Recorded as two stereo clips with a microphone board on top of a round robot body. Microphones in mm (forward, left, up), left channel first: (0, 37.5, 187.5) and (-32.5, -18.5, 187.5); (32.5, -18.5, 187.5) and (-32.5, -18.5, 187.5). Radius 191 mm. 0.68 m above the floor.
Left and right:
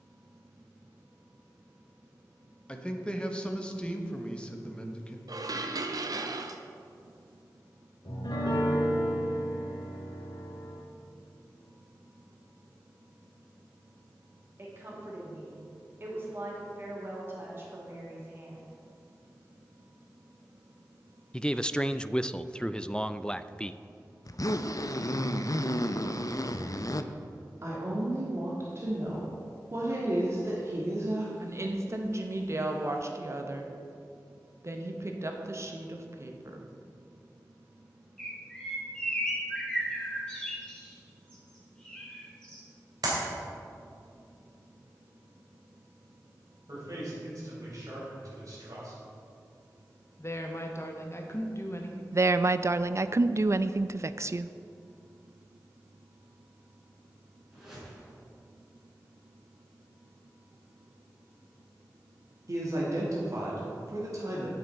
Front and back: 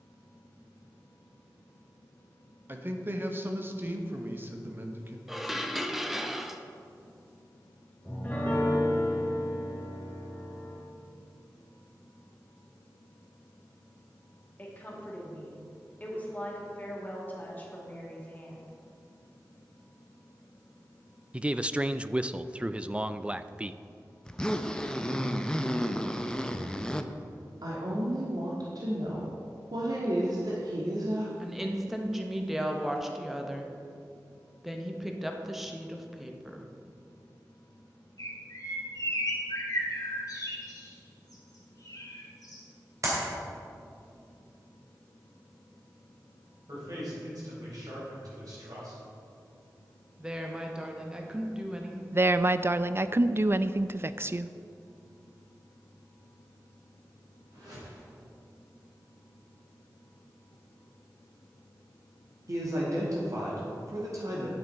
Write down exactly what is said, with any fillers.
I think they have some esteem for me, said the mendicant. It comforted me. It was like a farewell touch from Mary's hand. He gave a strange whistle through his long black beak. I only want to know what it is that he is after. An instant Jimmie Dale watched the other. Then he picked up the sheet of paper. Her face instantly sharpened to distrust. There, my darling, I couldn't do anything. There, my darling, I couldn't do anything to vex you. He is identified for the time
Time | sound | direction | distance
2.7 | a man speaking | 130° left | 1.3 m
5.3 | dishes clattering | 95° right | 0.6 m
8.1 | a piano | 70° left | 1.0 m
14.6 | a woman speaking | 65° right | 2.5 m
21.3 | a man speaking | 125° left | 0.5 m
24.2 | a zipper | 75° left | 0.7 m
27.6 | a woman speaking | 165° right | 1.7 m
31.4 | a woman speaking | 95° right | 1.4 m
38.2 | a bird | 20° right | 2.5 m
43.0 | a clap | 140° right | 3 m
46.7 | a man speaking | 155° right | 4 m
50.2 | a woman speaking | 105° left | 1.1 m
52.1 | a woman speaking | 140° right | 0.6 m
57.5 | a whoosh | 155° left | 4 m
62.5 | a man speaking | 150° right | 2 m